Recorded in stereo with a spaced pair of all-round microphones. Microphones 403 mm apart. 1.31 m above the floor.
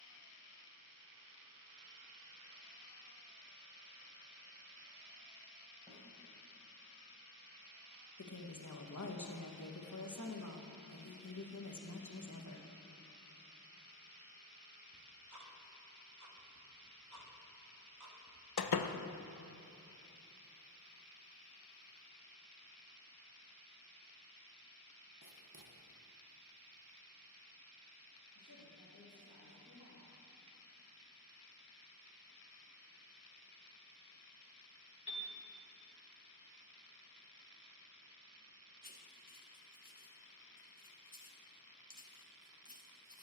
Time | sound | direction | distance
5.9 | a snare drum | 10° right (ahead or behind) | 4 m
8.2 | a woman speaking | 45° left (ahead or behind) | 1.3 m
14.9 | ticking | 45° right (ahead or behind) | 1.2 m
18.6 | a door slam | 65° left (ahead or behind) | 0.6 m
25.2 | writing | 50° right (ahead or behind) | 1.0 m
28.4 | a woman speaking | 50° left (ahead or behind) | 2 m
35.1 | a piano | 70° left (ahead or behind) | 2 m
38.8 | writing | 20° left (ahead or behind) | 1.1 m